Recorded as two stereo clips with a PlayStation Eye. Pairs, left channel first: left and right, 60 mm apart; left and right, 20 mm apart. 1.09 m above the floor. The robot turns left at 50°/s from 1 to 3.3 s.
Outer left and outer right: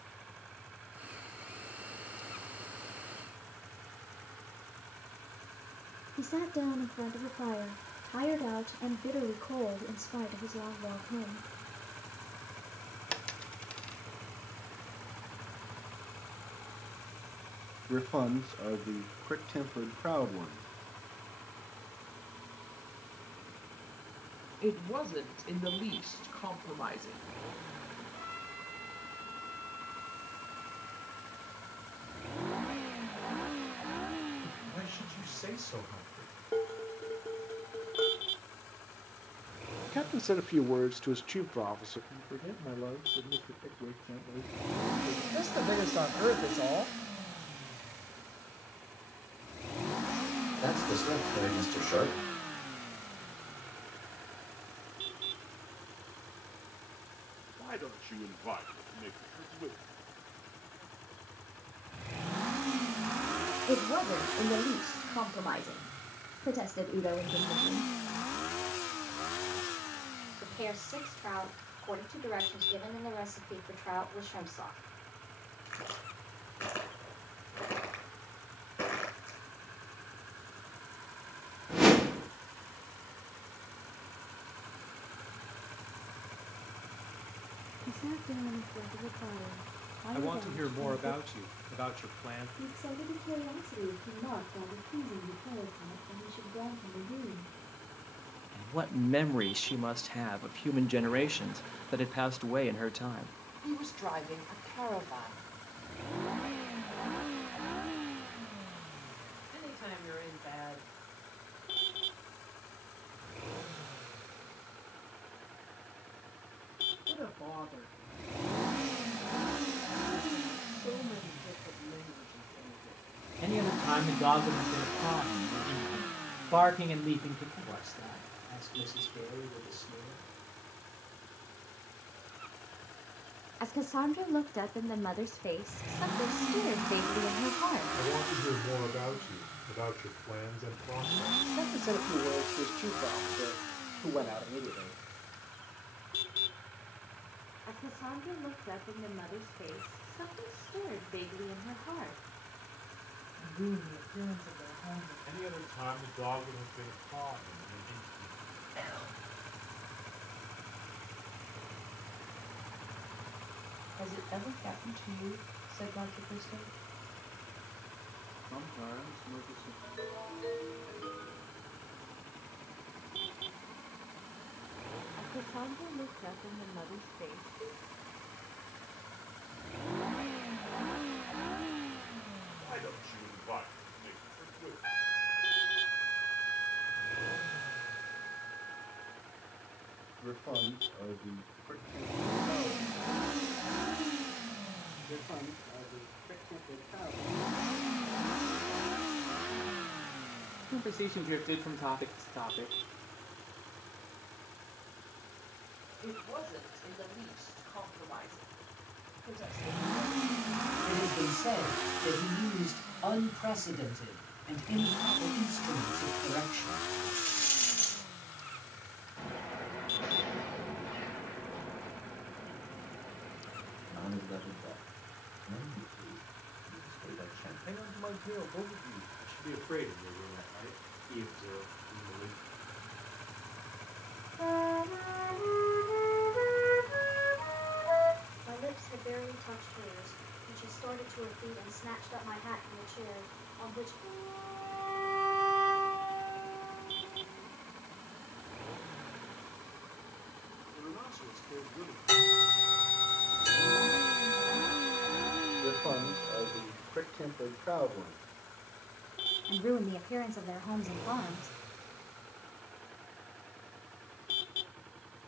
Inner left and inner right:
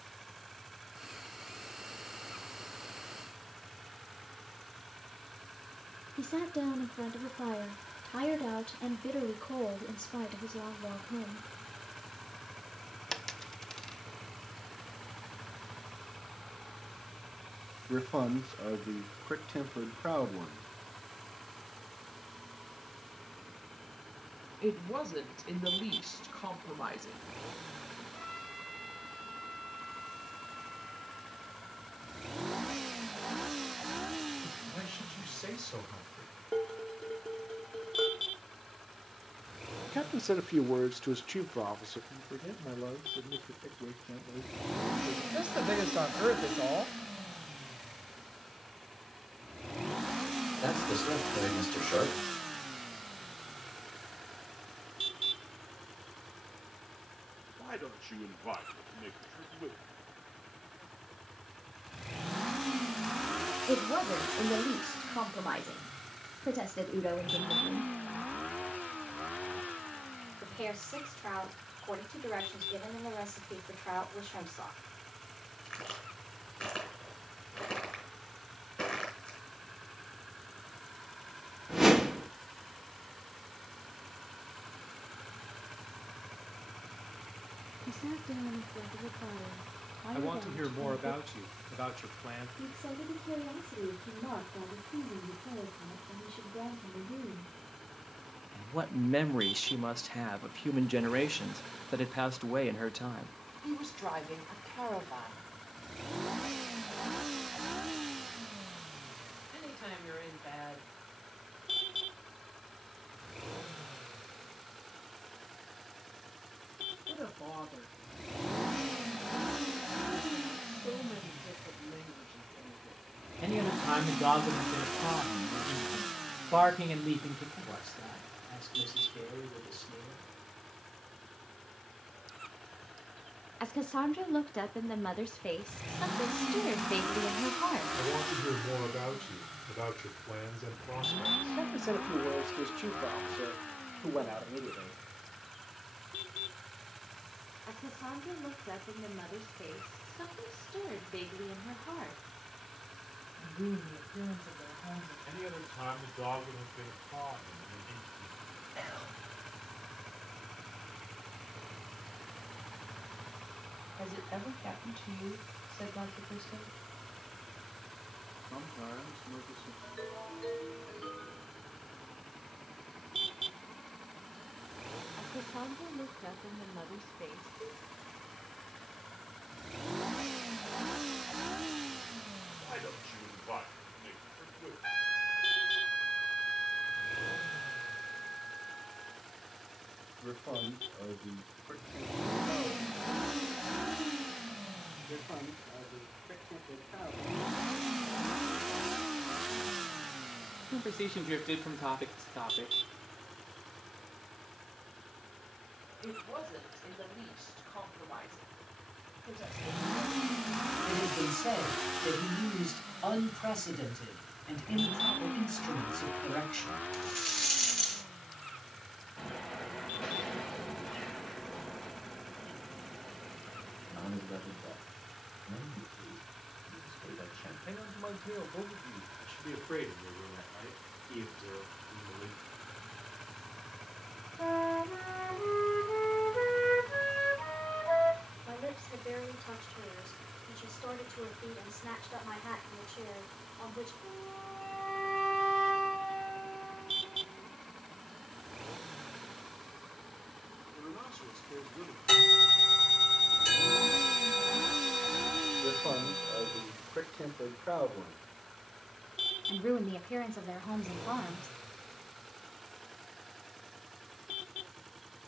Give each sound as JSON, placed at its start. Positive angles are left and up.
{"t": 6.2, "sound": "a woman speaking", "side_deg": 50, "distance_m": 2.0}
{"t": 13.1, "sound": "a dropped coin", "side_deg": 20, "distance_m": 0.6}
{"t": 17.9, "sound": "a man speaking", "side_deg": -10, "distance_m": 1.2}
{"t": 24.6, "sound": "a woman speaking", "side_deg": 20, "distance_m": 1.5}
{"t": 28.1, "sound": "a trumpet", "side_deg": 65, "distance_m": 3.5}
{"t": 34.4, "sound": "a man speaking", "side_deg": 60, "distance_m": 4.0}
{"t": 36.5, "sound": "dishes clattering", "side_deg": 40, "distance_m": 1.9}
{"t": 39.9, "sound": "a man speaking", "side_deg": 10, "distance_m": 0.6}
{"t": 42.1, "sound": "a man speaking", "side_deg": 55, "distance_m": 1.1}
{"t": 45.3, "sound": "a woman speaking", "side_deg": -80, "distance_m": 0.8}
{"t": 50.6, "sound": "a man speaking", "side_deg": 75, "distance_m": 3.5}
{"t": 57.6, "sound": "a man speaking", "side_deg": 20, "distance_m": 1.6}
{"t": 63.7, "sound": "a woman speaking", "side_deg": 75, "distance_m": 1.0}
{"t": 70.4, "sound": "a woman speaking", "side_deg": 70, "distance_m": 3.5}
{"t": 75.7, "sound": "a crack", "side_deg": 45, "distance_m": 5.0}
{"t": 81.7, "sound": "a whoosh", "side_deg": -5, "distance_m": 1.2}
{"t": 87.9, "sound": "a woman speaking", "side_deg": 30, "distance_m": 2.5}
{"t": 90.1, "sound": "a man speaking", "side_deg": 5, "distance_m": 1.5}
{"t": 92.6, "sound": "a woman speaking", "side_deg": 70, "distance_m": 2.5}
{"t": 98.5, "sound": "a man speaking", "side_deg": 5, "distance_m": 0.7}
{"t": 103.6, "sound": "a woman speaking", "side_deg": 15, "distance_m": 2.5}
{"t": 109.5, "sound": "a woman speaking", "side_deg": 55, "distance_m": 4.0}
{"t": 117.1, "sound": "a woman speaking", "side_deg": 70, "distance_m": 1.7}
{"t": 123.4, "sound": "a man speaking", "side_deg": 20, "distance_m": 1.1}
{"t": 127.6, "sound": "a man speaking", "side_deg": 75, "distance_m": 5.0}
{"t": 133.6, "sound": "a woman speaking", "side_deg": 55, "distance_m": 1.2}
{"t": 138.0, "sound": "a man speaking", "side_deg": 40, "distance_m": 4.0}
{"t": 141.5, "sound": "a man speaking", "side_deg": 5, "distance_m": 2.0}
{"t": 147.7, "sound": "a woman speaking", "side_deg": 40, "distance_m": 2.0}
{"t": 153.4, "sound": "a woman speaking", "side_deg": 40, "distance_m": 1.7}
{"t": 155.2, "sound": "a man speaking", "side_deg": 65, "distance_m": 4.0}
{"t": 158.8, "sound": "whispering", "side_deg": -15, "distance_m": 1.0}
{"t": 164.0, "sound": "a woman speaking", "side_deg": 60, "distance_m": 4.5}
{"t": 168.5, "sound": "a man speaking", "side_deg": 65, "distance_m": 1.3}
{"t": 169.8, "sound": "a ringtone", "side_deg": 75, "distance_m": 5.0}
{"t": 175.2, "sound": "a woman speaking", "side_deg": 35, "distance_m": 0.9}
{"t": 177.6, "sound": "a cowbell", "side_deg": -15, "distance_m": 1.1}
{"t": 182.6, "sound": "a man speaking", "side_deg": 80, "distance_m": 3.5}
{"t": 184.8, "sound": "a trumpet", "side_deg": 45, "distance_m": 2.5}
{"t": 190.2, "sound": "a man speaking", "side_deg": 50, "distance_m": 2.0}
{"t": 195.1, "sound": "a man speaking", "side_deg": 75, "distance_m": 2.5}
{"t": 200.7, "sound": "a man speaking", "side_deg": 60, "distance_m": 1.6}
{"t": 206.0, "sound": "a woman speaking", "side_deg": 85, "distance_m": 4.0}
{"t": 210.8, "sound": "a man speaking", "side_deg": 45, "distance_m": 2.5}
{"t": 216.9, "sound": "a rattle", "side_deg": 30, "distance_m": 1.9}
{"t": 219.2, "sound": "an explosion", "side_deg": 65, "distance_m": 4.5}
{"t": 223.8, "sound": "a man speaking", "side_deg": 60, "distance_m": 4.5}
{"t": 227.7, "sound": "a man speaking", "side_deg": 45, "distance_m": 1.7}
{"t": 229.2, "sound": "a man speaking", "side_deg": 80, "distance_m": 4.0}
{"t": 234.4, "sound": "a flute", "side_deg": 70, "distance_m": 1.6}
{"t": 238.4, "sound": "a woman speaking", "side_deg": 60, "distance_m": 4.0}
{"t": 244.0, "sound": "a flute", "side_deg": 85, "distance_m": 4.0}
{"t": 250.8, "sound": "a man speaking", "side_deg": 60, "distance_m": 2.0}
{"t": 252.1, "sound": "a bell", "side_deg": 70, "distance_m": 4.5}
{"t": 255.6, "sound": "a man speaking", "side_deg": 20, "distance_m": 2.5}
{"t": 259.5, "sound": "a woman speaking", "side_deg": 60, "distance_m": 1.5}